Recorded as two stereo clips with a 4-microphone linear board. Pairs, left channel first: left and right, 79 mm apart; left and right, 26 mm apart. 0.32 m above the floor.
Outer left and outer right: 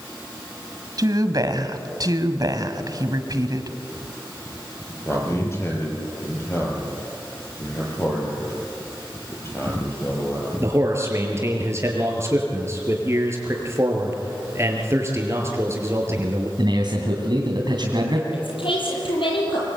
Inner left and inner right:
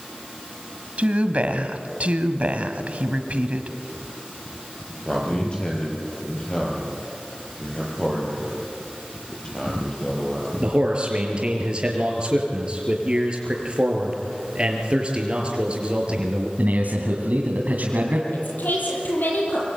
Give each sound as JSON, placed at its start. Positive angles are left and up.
{"t": 1.0, "sound": "a woman speaking", "side_deg": -50, "distance_m": 1.9}
{"t": 4.9, "sound": "a man speaking", "side_deg": 30, "distance_m": 7.0}
{"t": 10.6, "sound": "a man speaking", "side_deg": -30, "distance_m": 5.0}
{"t": 16.6, "sound": "a man speaking", "side_deg": -60, "distance_m": 3.0}
{"t": 18.3, "sound": "a woman speaking", "side_deg": 80, "distance_m": 9.0}